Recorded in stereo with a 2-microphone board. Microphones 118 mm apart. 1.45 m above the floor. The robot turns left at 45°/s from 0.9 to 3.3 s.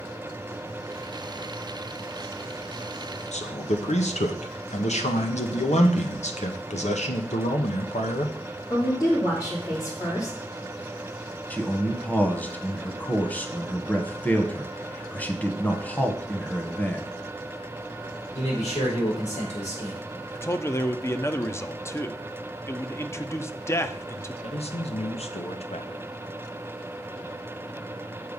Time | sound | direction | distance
3.3 | a man speaking | 70° left (ahead or behind) | 1.0 m
8.7 | a woman speaking | 35° left (ahead or behind) | 2.5 m
11.5 | a man speaking | 15° left (ahead or behind) | 1.1 m
18.4 | a man speaking | 80° left | 4.5 m
20.3 | a man speaking | 25° left (ahead or behind) | 0.6 m
24.4 | a man speaking | 60° left (ahead or behind) | 0.8 m